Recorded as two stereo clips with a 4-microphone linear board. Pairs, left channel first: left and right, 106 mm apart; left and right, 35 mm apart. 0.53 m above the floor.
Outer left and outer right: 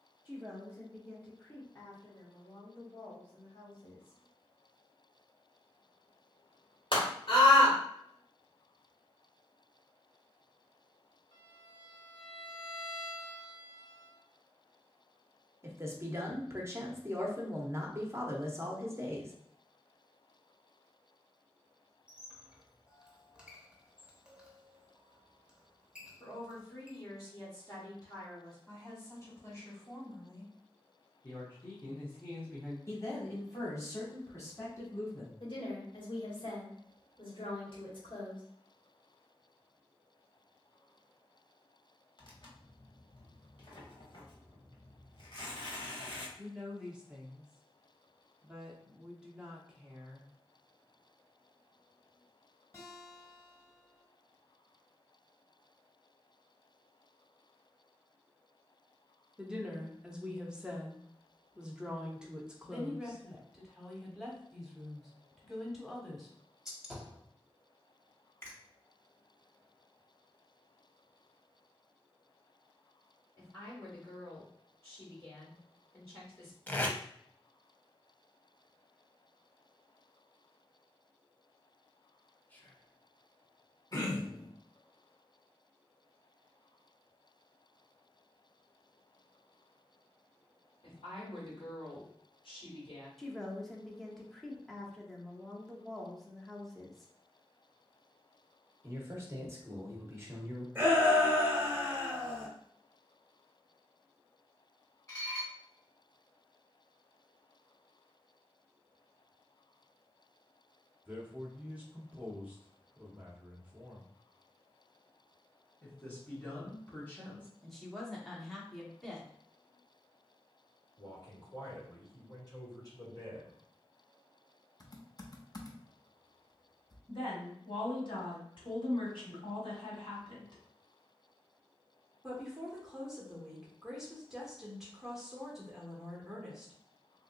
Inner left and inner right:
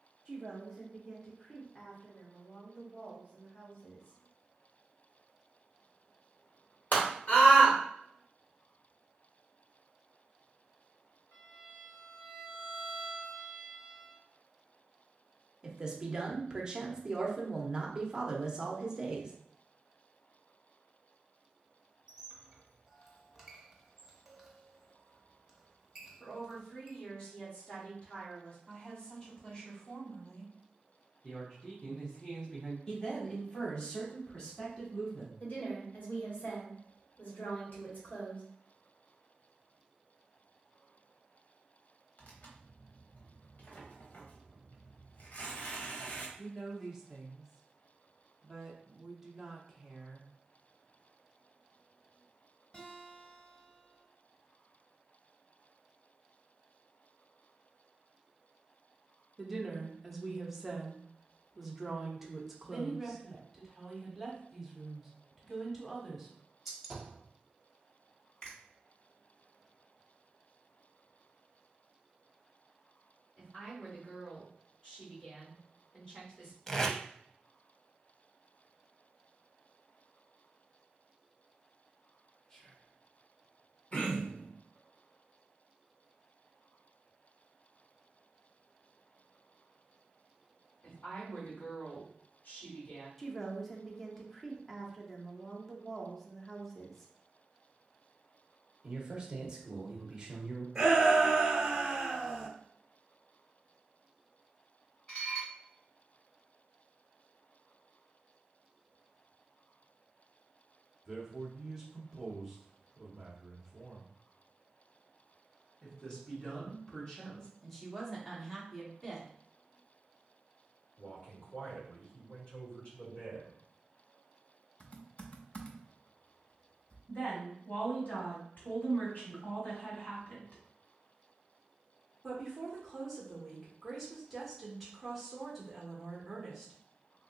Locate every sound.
0.2 s a woman speaking: 15° right (ahead or behind), 0.9 m; by 4.2 s 70° left (ahead or behind), 1.9 m
6.9 s a scream: 60° left (ahead or behind), 1.9 m
11.3 s a violin: 70° left (ahead or behind), 1.3 m
15.6 s a man speaking: 25° right (ahead or behind), 0.6 m
22.1 s a squeak: 10° right (ahead or behind), 0.8 m
26.2 s a woman speaking: 35° left (ahead or behind), 1.4 m
28.7 s a woman speaking: 30° left (ahead or behind), 1.4 m
31.2 s a man speaking: 20° left (ahead or behind), 0.9 m
32.9 s a man speaking: 30° left (ahead or behind), 1.2 m
35.4 s a woman speaking: 55° left (ahead or behind), 1.7 m
42.2 s tearing paper: 55° left (ahead or behind), 0.9 m
46.4 s a woman speaking: 10° right (ahead or behind), 0.8 m
52.7 s a guitar: 30° left (ahead or behind), 2.0 m
59.4 s a woman speaking: 5° right (ahead or behind), 0.7 m
62.6 s a woman speaking: centre (ahead or behind), 1.1 m
66.7 s a gunshot: 5° right (ahead or behind), 1.0 m
68.4 s a finger snap: 25° left (ahead or behind), 2 m
73.4 s a woman speaking: 25° left (ahead or behind), 2 m
76.7 s tape being pulled: 15° left (ahead or behind), 0.5 m
82.5 s whispering: 15° left (ahead or behind), 0.7 m
83.9 s throat clearing: 35° left (ahead or behind), 0.9 m
90.8 s a woman speaking: 65° left (ahead or behind), 1.7 m
93.2 s a woman speaking: 5° left (ahead or behind), 0.6 m
98.8 s a man speaking: 25° right (ahead or behind), 0.8 m
100.8 s a shout: 20° right (ahead or behind), 1.3 m
105.1 s dishes clattering: 30° left (ahead or behind), 1.8 m
111.0 s a man speaking: 15° right (ahead or behind), 1.1 m
115.8 s a man speaking: 20° left (ahead or behind), 1.3 m
117.6 s a woman speaking: 5° left (ahead or behind), 0.9 m
121.0 s a man speaking: 40° left (ahead or behind), 2 m
124.8 s typing on a keyboard: 40° left (ahead or behind), 0.5 m
127.1 s a woman speaking: 60° left (ahead or behind), 1.9 m
132.2 s a woman speaking: 5° right (ahead or behind), 1.3 m